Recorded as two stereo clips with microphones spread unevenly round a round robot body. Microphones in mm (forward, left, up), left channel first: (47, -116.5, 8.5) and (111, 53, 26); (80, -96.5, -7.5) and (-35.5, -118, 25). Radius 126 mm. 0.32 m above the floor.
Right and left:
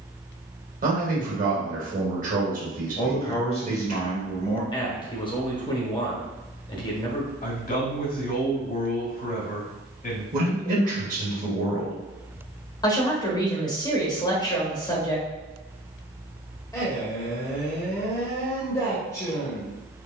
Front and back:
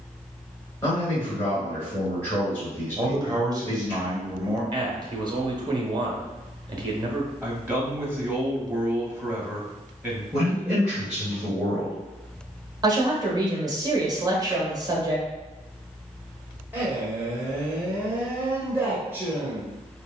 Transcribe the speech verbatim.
Not having forgotten their former troubles with these All the people, powers of his mind were more apt. He was only twenty-one, and he had never... I've done with the old world forever. And what an entrance into the world. I shall have to read him a serious lecture on the subject. And action.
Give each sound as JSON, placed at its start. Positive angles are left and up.
{"t": 0.8, "sound": "a man speaking", "azimuth_deg": 55, "distance_m": 1.8}
{"t": 3.0, "sound": "a man speaking", "azimuth_deg": -110, "distance_m": 1.7}
{"t": 4.7, "sound": "a man speaking", "azimuth_deg": -125, "distance_m": 1.0}
{"t": 7.4, "sound": "a man speaking", "azimuth_deg": -90, "distance_m": 1.7}
{"t": 10.3, "sound": "a man speaking", "azimuth_deg": 90, "distance_m": 1.8}
{"t": 12.8, "sound": "a woman speaking", "azimuth_deg": -120, "distance_m": 1.4}
{"t": 16.7, "sound": "a man speaking", "azimuth_deg": -85, "distance_m": 1.4}